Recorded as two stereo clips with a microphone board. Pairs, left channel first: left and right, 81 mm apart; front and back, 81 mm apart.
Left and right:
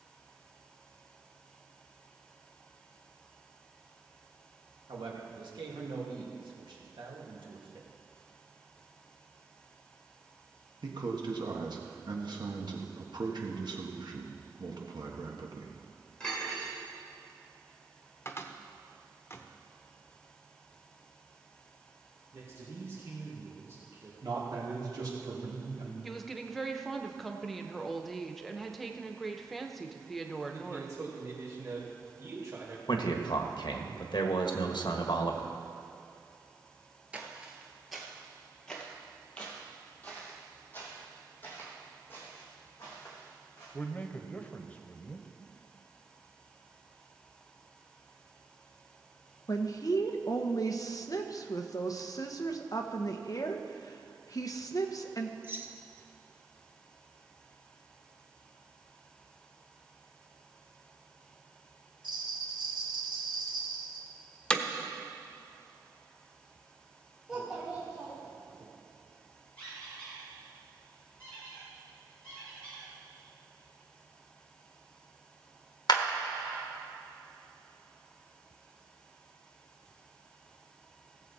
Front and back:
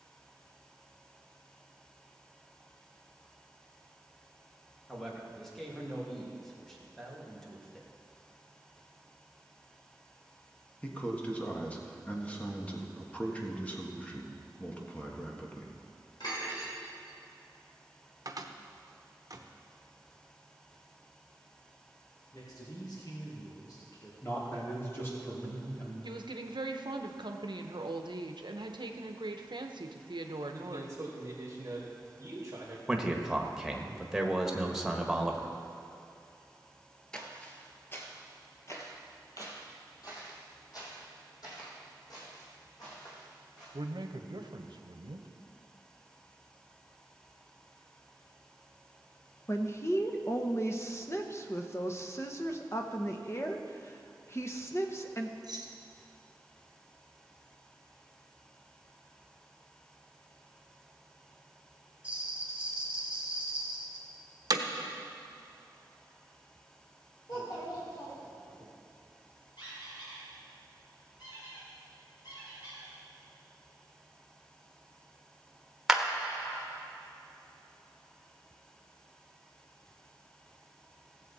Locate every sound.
4.9 s a man speaking: 85° right, 2 m
10.8 s a man speaking: 70° right, 1.5 m
16.2 s cutlery clinking: 10° left, 4 m
18.2 s a cupboard door: 145° left, 0.8 m
22.3 s a man speaking: 35° right, 2 m
24.2 s a man speaking: 60° right, 3 m
26.0 s a woman speaking: 175° left, 0.9 m
30.5 s a man speaking: 140° right, 2 m
32.9 s a man speaking: 95° left, 1.4 m
37.1 s footsteps: 55° right, 1.5 m; by 43.6 s 30° left, 5 m
43.7 s a man speaking: 160° left, 1.0 m
49.5 s a woman speaking: 50° left, 1.0 m
55.4 s keys jangling: 155° right, 0.9 m
62.0 s a bell: 105° right, 1.7 m
64.5 s hammering: 165° left, 0.9 m
67.3 s a child speaking: 15° right, 2.0 m
69.6 s a squeak: 20° left, 4.5 m
75.9 s a clap: 95° left, 1.3 m